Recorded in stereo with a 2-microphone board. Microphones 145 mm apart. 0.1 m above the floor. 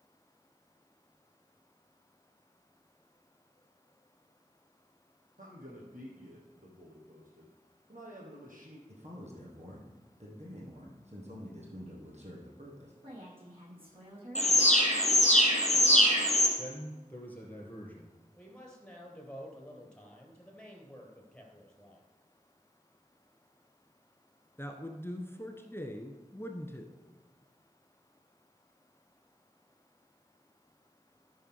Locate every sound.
5.4 s a man speaking: 70° right (ahead or behind), 3.5 m
8.9 s a man speaking: 50° right (ahead or behind), 3.5 m
13.0 s a woman speaking: 40° right (ahead or behind), 6.5 m
14.3 s an alarm: 50° left (ahead or behind), 3 m
16.6 s a man speaking: 15° left (ahead or behind), 2.5 m
18.4 s a man speaking: 5° left (ahead or behind), 2.5 m
24.6 s a man speaking: 15° left (ahead or behind), 1.1 m